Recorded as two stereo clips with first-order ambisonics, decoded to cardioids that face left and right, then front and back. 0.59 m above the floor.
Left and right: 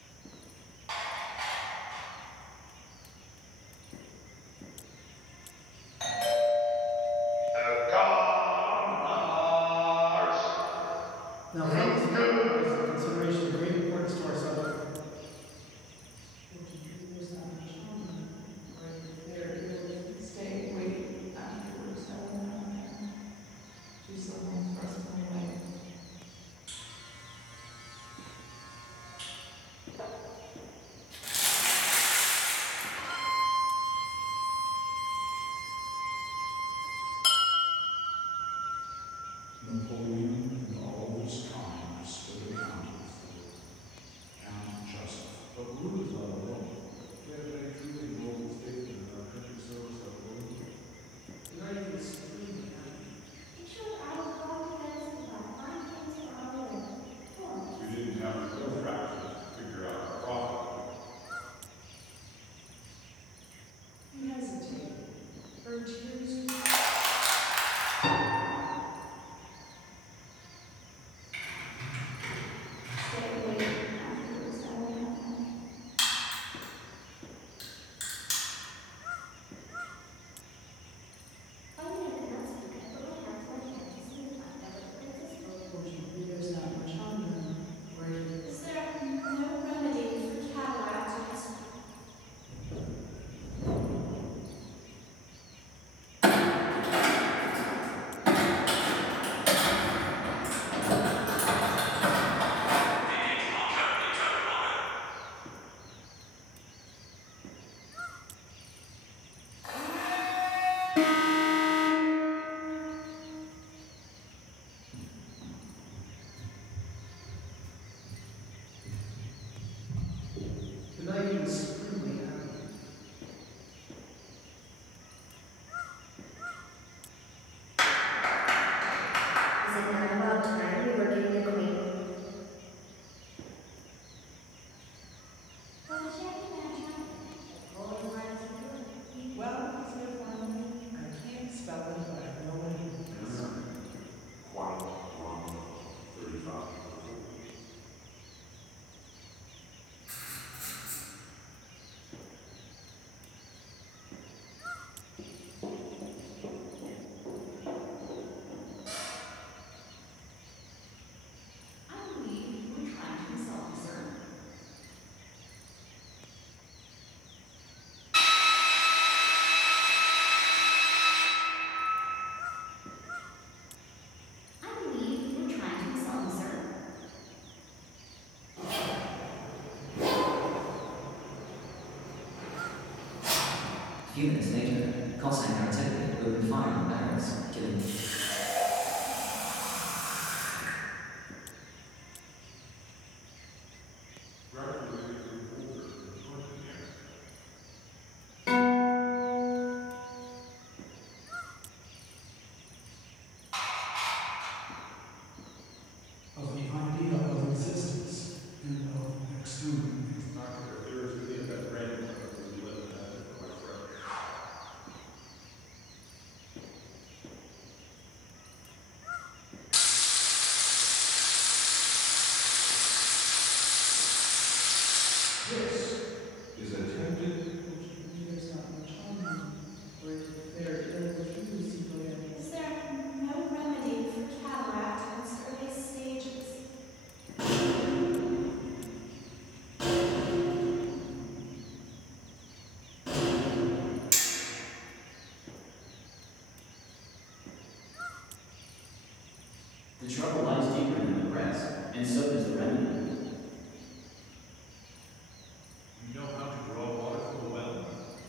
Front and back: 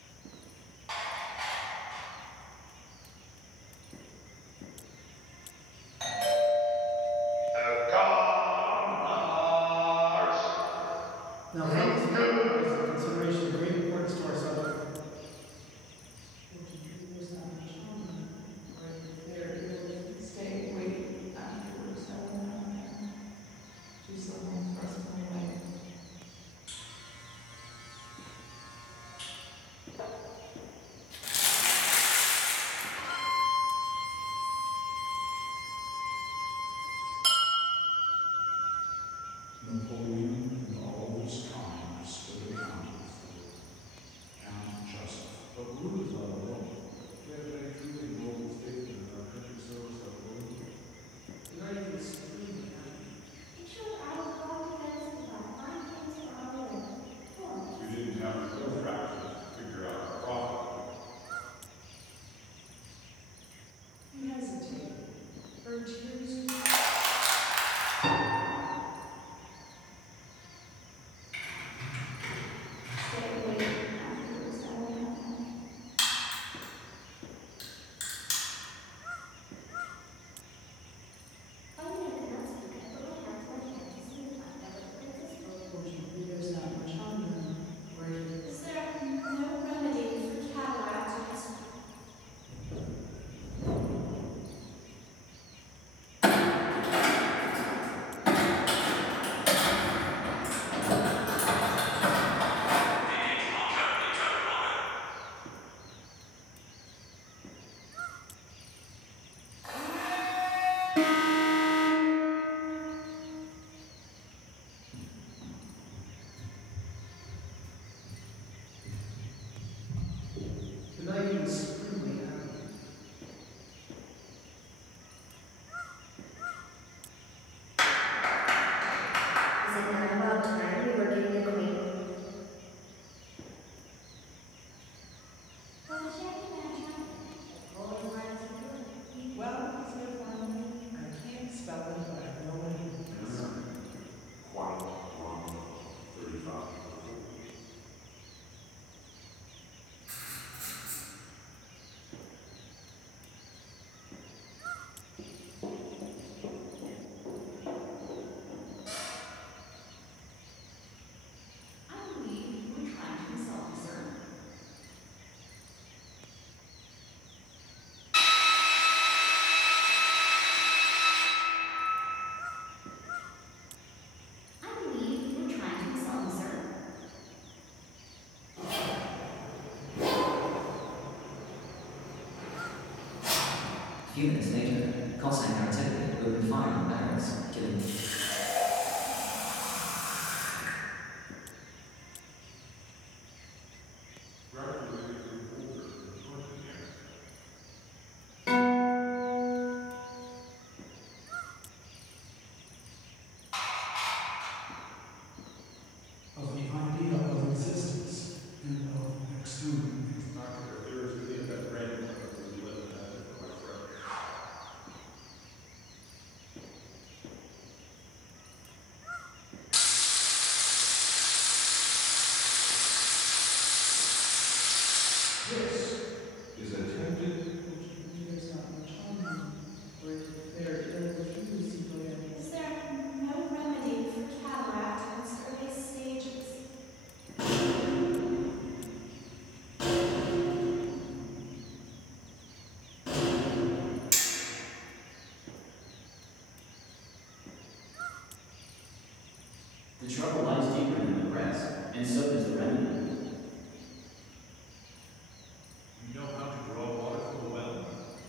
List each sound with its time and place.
0.9 s dishes clattering: 110° right, 0.9 m
6.0 s a doorbell: 150° left, 1.6 m
7.5 s singing: 175° right, 1.1 m
11.5 s a man speaking: 160° left, 0.6 m
16.5 s a woman speaking: 145° left, 1.2 m
20.2 s a woman speaking: 70° right, 1.6 m
26.7 s a buzzer: 70° right, 2.0 m
30.0 s crumpling: 5° right, 0.5 m
33.0 s a violin: 15° right, 1.5 m
37.2 s a bell: 140° left, 0.6 m
39.6 s a man speaking: 95° left, 1.4 m
45.5 s a man speaking: 60° right, 1.9 m
51.5 s a man speaking: 150° left, 1.4 m
53.6 s a woman speaking: 90° right, 1.8 m
57.8 s a man speaking: 15° right, 1.7 m
64.1 s a woman speaking: 75° right, 1.9 m
66.5 s crushing: 150° right, 0.5 m
68.0 s a piano: 80° left, 1.6 m
71.3 s typing on a keyboard: 85° right, 1.6 m
73.0 s a woman speaking: 20° right, 1.6 m
76.0 s a crack: 20° left, 1.1 m
81.8 s a woman speaking: 115° right, 0.9 m
85.7 s a woman speaking: 85° right, 1.8 m
88.5 s a woman speaking: 135° right, 1.2 m
91.6 s breathing: 115° right, 1.1 m
96.2 s a clunk: 60° right, 1.8 m
103.1 s whispering: 65° right, 1.6 m
109.6 s a blender: 85° left, 1.4 m
111.0 s an alarm: 135° left, 1.2 m
114.9 s a cupboard door: 140° right, 0.6 m
121.0 s a man speaking: 130° right, 0.7 m
127.8 s a clap: 35° left, 1.0 m
129.6 s a woman speaking: 145° right, 0.9 m
135.9 s a woman speaking: 170° right, 1.1 m
139.3 s a woman speaking: 80° right, 0.7 m
143.1 s a man speaking: straight ahead, 0.7 m
150.1 s writing: 165° right, 1.1 m
155.2 s running footsteps: 165° left, 0.6 m; by 158.6 s 25° right, 1.8 m
158.9 s a cupboard door: 90° right, 1.8 m
161.9 s a woman speaking: 60° left, 1.0 m
168.1 s a drill: 10° right, 1.7 m
174.6 s a woman speaking: 105° left, 0.7 m
178.6 s a zipper: 70° right, 1.6 m
184.0 s a man speaking: 35° right, 0.9 m
187.8 s a running tap: 20° right, 0.8 m
194.5 s a man speaking: 155° left, 0.9 m
198.5 s a guitar: 50° left, 0.9 m
203.5 s dishes clattering: 45° right, 0.9 m
206.4 s a man speaking: 115° right, 0.8 m
210.3 s a man speaking: 70° left, 0.8 m
213.8 s a whoosh: 155° left, 0.7 m
219.7 s frying: 55° left, 0.5 m
225.4 s a man speaking: 55° right, 1.4 m
227.6 s a woman speaking: 30° right, 0.8 m
232.3 s a woman speaking: 145° left, 1.1 m
237.4 s a rattle: straight ahead, 0.7 m
244.1 s hammering: 120° right, 1.3 m
250.0 s a man speaking: 170° left, 1.1 m
256.0 s a man speaking: 140° right, 0.6 m